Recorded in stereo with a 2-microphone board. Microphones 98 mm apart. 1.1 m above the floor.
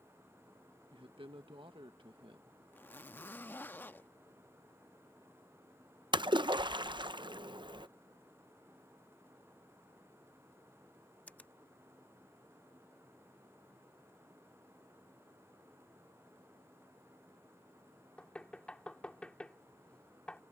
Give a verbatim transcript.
You have been a daughter to him.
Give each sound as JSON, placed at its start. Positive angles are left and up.
{"t": 0.9, "sound": "a woman speaking", "side_deg": -60}
{"t": 2.7, "sound": "a zipper", "side_deg": 20}
{"t": 6.1, "sound": "a splash", "side_deg": -50}
{"t": 11.3, "sound": "a finger snap", "side_deg": 15}
{"t": 18.2, "sound": "knocking", "side_deg": 10}